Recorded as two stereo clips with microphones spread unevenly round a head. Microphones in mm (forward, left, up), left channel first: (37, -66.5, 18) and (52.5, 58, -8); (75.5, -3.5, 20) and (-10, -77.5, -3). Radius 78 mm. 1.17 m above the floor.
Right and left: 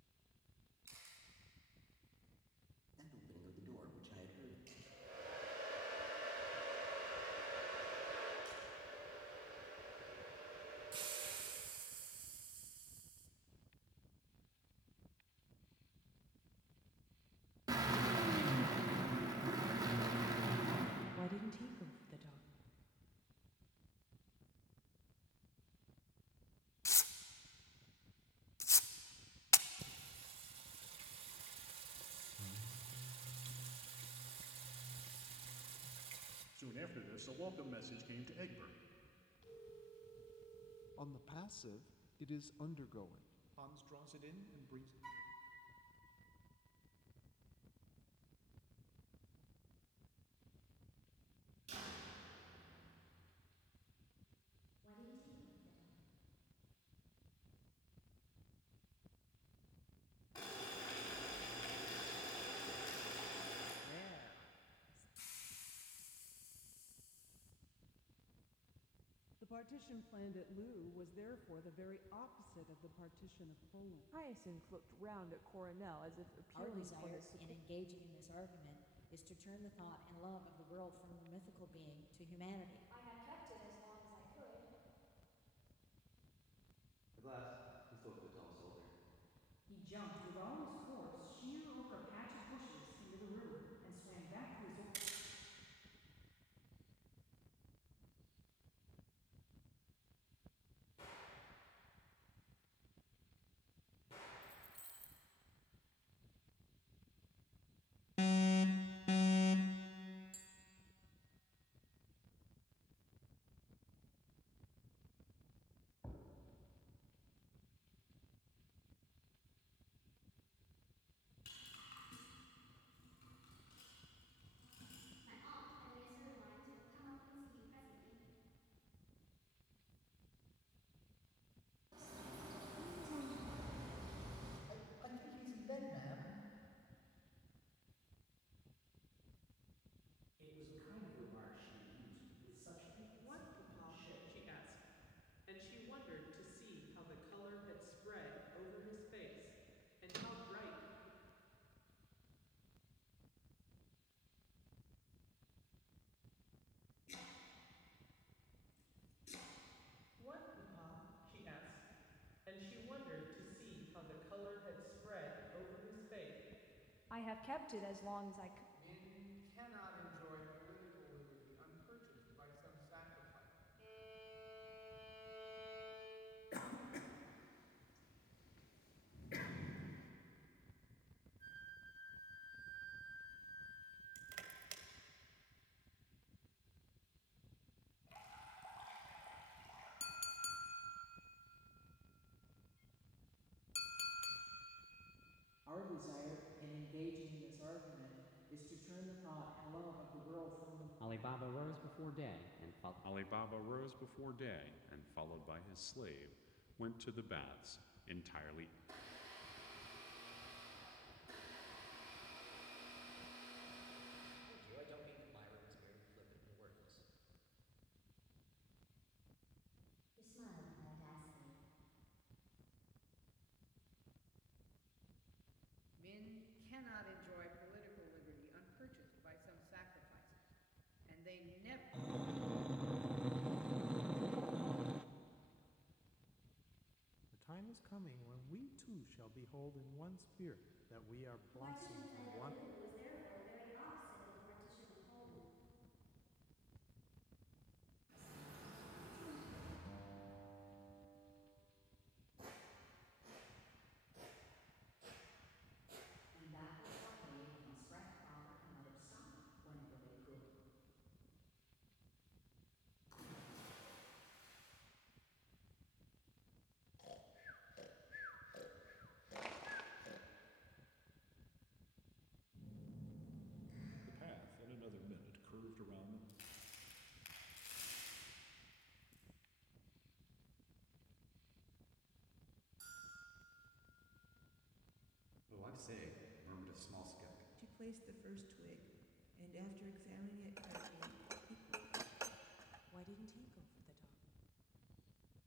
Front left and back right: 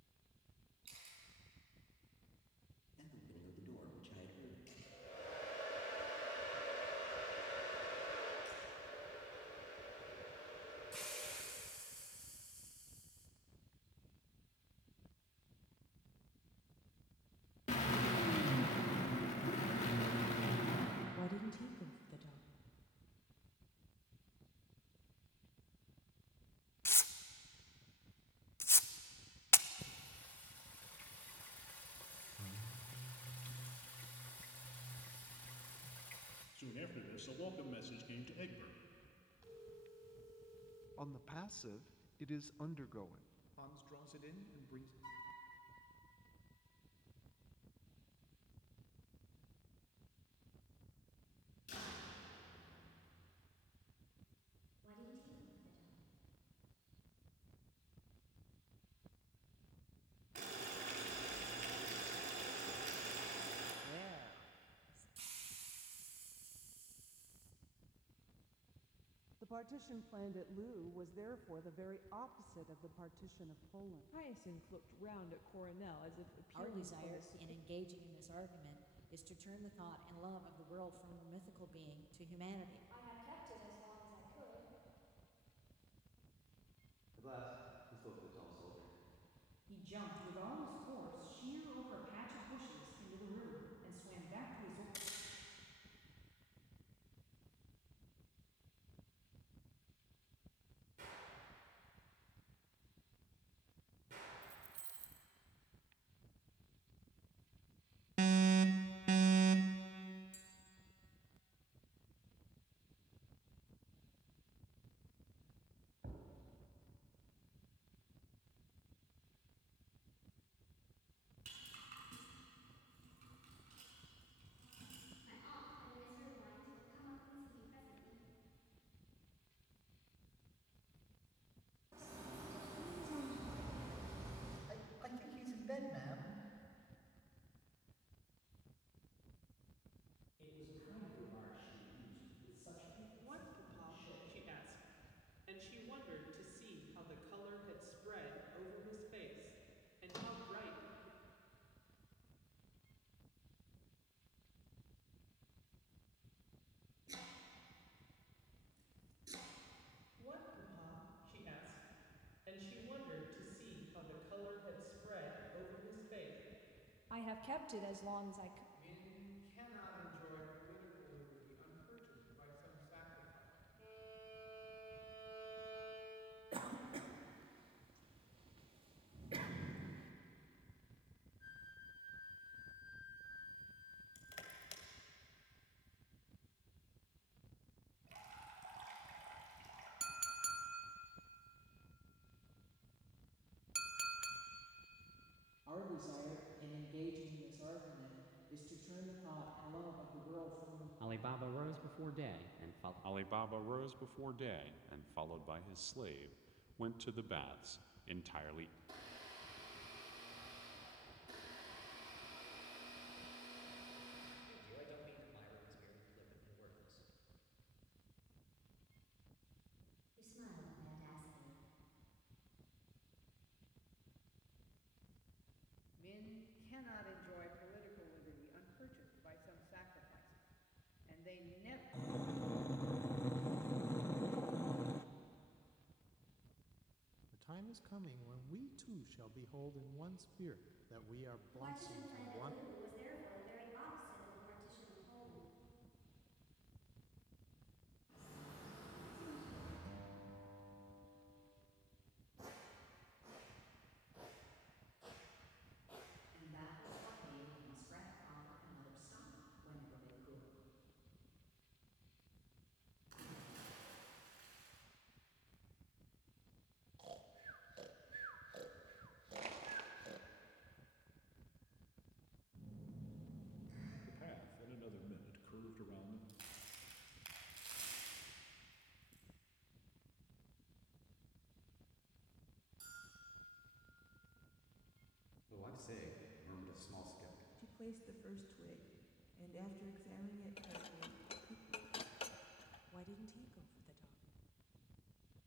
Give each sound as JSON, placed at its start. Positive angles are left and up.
{"t": 0.8, "sound": "a camera shutter", "azimuth_deg": 160, "distance_m": 3.0}
{"t": 3.0, "sound": "a man speaking", "azimuth_deg": 25, "distance_m": 3.5}
{"t": 4.7, "sound": "a hair dryer", "azimuth_deg": 75, "distance_m": 7.5}
{"t": 10.9, "sound": "a hiss", "azimuth_deg": 130, "distance_m": 0.7}
{"t": 17.7, "sound": "a drill", "azimuth_deg": 25, "distance_m": 2.5}
{"t": 21.1, "sound": "a woman speaking", "azimuth_deg": -10, "distance_m": 1.2}
{"t": 26.9, "sound": "tearing paper", "azimuth_deg": -30, "distance_m": 0.6}
{"t": 29.8, "sound": "singing", "azimuth_deg": 125, "distance_m": 0.9}
{"t": 36.5, "sound": "a man speaking", "azimuth_deg": 20, "distance_m": 2.0}
{"t": 39.4, "sound": "a phone ringing", "azimuth_deg": -75, "distance_m": 4.5}
{"t": 41.0, "sound": "a man speaking", "azimuth_deg": -45, "distance_m": 0.6}
{"t": 43.6, "sound": "a man speaking", "azimuth_deg": 60, "distance_m": 1.2}
{"t": 45.0, "sound": "a flute", "azimuth_deg": -5, "distance_m": 4.0}
{"t": 51.7, "sound": "a door slam", "azimuth_deg": 50, "distance_m": 9.0}
{"t": 54.8, "sound": "a woman speaking", "azimuth_deg": -140, "distance_m": 5.0}
{"t": 60.4, "sound": "boiling", "azimuth_deg": -165, "distance_m": 3.0}
{"t": 63.8, "sound": "a woman speaking", "azimuth_deg": -130, "distance_m": 0.6}
{"t": 65.2, "sound": "a hiss", "azimuth_deg": -115, "distance_m": 1.8}
{"t": 69.4, "sound": "a woman speaking", "azimuth_deg": -80, "distance_m": 0.6}
{"t": 74.1, "sound": "a woman speaking", "azimuth_deg": 20, "distance_m": 0.6}
{"t": 76.5, "sound": "a woman speaking", "azimuth_deg": -155, "distance_m": 1.2}
{"t": 82.9, "sound": "a woman speaking", "azimuth_deg": 155, "distance_m": 4.5}
{"t": 87.2, "sound": "a man speaking", "azimuth_deg": 150, "distance_m": 2.5}
{"t": 89.7, "sound": "a woman speaking", "azimuth_deg": -135, "distance_m": 2.5}
{"t": 94.9, "sound": "a camera shutter", "azimuth_deg": 115, "distance_m": 2.5}
{"t": 101.0, "sound": "a gunshot", "azimuth_deg": -155, "distance_m": 5.0}
{"t": 104.4, "sound": "keys jangling", "azimuth_deg": 175, "distance_m": 1.2}
{"t": 108.2, "sound": "an alarm", "azimuth_deg": -135, "distance_m": 0.8}
{"t": 110.3, "sound": "tapping", "azimuth_deg": 35, "distance_m": 4.0}
{"t": 116.0, "sound": "a thud", "azimuth_deg": -170, "distance_m": 2.5}
{"t": 121.5, "sound": "a rattle", "azimuth_deg": -130, "distance_m": 6.0}
{"t": 125.2, "sound": "a woman speaking", "azimuth_deg": 60, "distance_m": 9.0}
{"t": 131.9, "sound": "a bird", "azimuth_deg": 150, "distance_m": 3.0}
{"t": 134.7, "sound": "a man speaking", "azimuth_deg": -50, "distance_m": 5.0}
{"t": 140.4, "sound": "a man speaking", "azimuth_deg": 90, "distance_m": 7.0}
{"t": 143.2, "sound": "a woman speaking", "azimuth_deg": -125, "distance_m": 3.5}
{"t": 150.1, "sound": "a microwave", "azimuth_deg": 110, "distance_m": 0.9}
{"t": 157.1, "sound": "chopping", "azimuth_deg": -80, "distance_m": 3.5}
{"t": 160.2, "sound": "a woman speaking", "azimuth_deg": 170, "distance_m": 4.0}
{"t": 167.1, "sound": "a woman speaking", "azimuth_deg": 175, "distance_m": 1.1}
{"t": 168.7, "sound": "a man speaking", "azimuth_deg": 25, "distance_m": 5.5}
{"t": 173.8, "sound": "a violin", "azimuth_deg": 140, "distance_m": 4.0}
{"t": 176.5, "sound": "a cough", "azimuth_deg": -100, "distance_m": 2.0}
{"t": 181.4, "sound": "a flute", "azimuth_deg": 115, "distance_m": 3.0}
{"t": 184.2, "sound": "crushing", "azimuth_deg": 75, "distance_m": 1.8}
{"t": 188.1, "sound": "dripping", "azimuth_deg": -160, "distance_m": 4.0}
{"t": 190.0, "sound": "a clink", "azimuth_deg": -55, "distance_m": 1.6}
{"t": 195.7, "sound": "a woman speaking", "azimuth_deg": 160, "distance_m": 2.0}
{"t": 201.0, "sound": "a man speaking", "azimuth_deg": -155, "distance_m": 0.7}
{"t": 203.0, "sound": "a man speaking", "azimuth_deg": -105, "distance_m": 0.7}
{"t": 208.8, "sound": "a blender", "azimuth_deg": 155, "distance_m": 3.5}
{"t": 214.4, "sound": "a man speaking", "azimuth_deg": 35, "distance_m": 4.0}
{"t": 220.2, "sound": "a woman speaking", "azimuth_deg": -160, "distance_m": 5.0}
{"t": 226.0, "sound": "a man speaking", "azimuth_deg": 90, "distance_m": 1.7}
{"t": 231.9, "sound": "breathing", "azimuth_deg": -5, "distance_m": 0.7}
{"t": 237.3, "sound": "a man speaking", "azimuth_deg": -175, "distance_m": 0.5}
{"t": 241.5, "sound": "a woman speaking", "azimuth_deg": -130, "distance_m": 8.0}
{"t": 248.1, "sound": "a bird", "azimuth_deg": 110, "distance_m": 8.0}
{"t": 249.8, "sound": "a guitar", "azimuth_deg": -145, "distance_m": 5.0}
{"t": 252.4, "sound": "footsteps", "azimuth_deg": 145, "distance_m": 4.0}
{"t": 256.3, "sound": "a woman speaking", "azimuth_deg": -160, "distance_m": 4.5}
{"t": 263.1, "sound": "a splash", "azimuth_deg": -160, "distance_m": 3.0}
{"t": 267.0, "sound": "snoring", "azimuth_deg": -120, "distance_m": 1.1}
{"t": 269.4, "sound": "crushing", "azimuth_deg": 175, "distance_m": 0.9}
{"t": 272.5, "sound": "a phone buzzing", "azimuth_deg": -120, "distance_m": 9.0}
{"t": 274.1, "sound": "a man speaking", "azimuth_deg": 75, "distance_m": 1.5}
{"t": 276.3, "sound": "a crack", "azimuth_deg": -90, "distance_m": 6.5}
{"t": 282.8, "sound": "a bell", "azimuth_deg": 155, "distance_m": 4.0}
{"t": 285.5, "sound": "a man speaking", "azimuth_deg": 80, "distance_m": 2.5}
{"t": 287.6, "sound": "a woman speaking", "azimuth_deg": 120, "distance_m": 1.6}
{"t": 290.6, "sound": "dishes clattering", "azimuth_deg": 10, "distance_m": 0.8}
{"t": 292.9, "sound": "a woman speaking", "azimuth_deg": -30, "distance_m": 1.5}